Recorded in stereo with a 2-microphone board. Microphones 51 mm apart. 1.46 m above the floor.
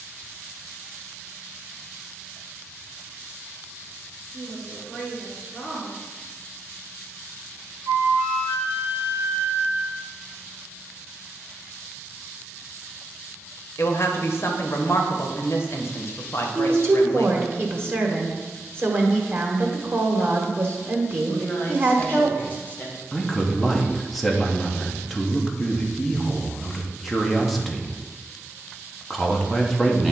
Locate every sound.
4.3 s a woman speaking: centre (ahead or behind), 3 m
7.9 s a flute: 60° right (ahead or behind), 1.0 m
13.8 s a woman speaking: 50° left (ahead or behind), 1.1 m
16.6 s a woman speaking: 45° right (ahead or behind), 1.4 m
21.3 s a man speaking: 30° left (ahead or behind), 1.7 m
23.1 s a man speaking: centre (ahead or behind), 1.2 m